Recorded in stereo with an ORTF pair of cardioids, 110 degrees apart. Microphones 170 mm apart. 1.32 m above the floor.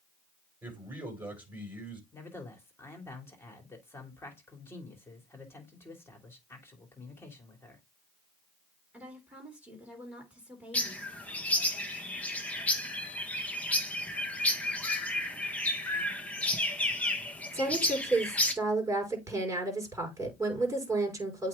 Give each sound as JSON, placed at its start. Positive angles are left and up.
{"t": 0.6, "sound": "a man speaking", "azimuth_deg": -10, "distance_m": 5.5}
{"t": 2.1, "sound": "a man speaking", "azimuth_deg": 15, "distance_m": 3.0}
{"t": 8.9, "sound": "a woman speaking", "azimuth_deg": -5, "distance_m": 3.5}
{"t": 10.7, "sound": "a bird", "azimuth_deg": 10, "distance_m": 1.5}
{"t": 17.5, "sound": "a woman speaking", "azimuth_deg": -20, "distance_m": 5.5}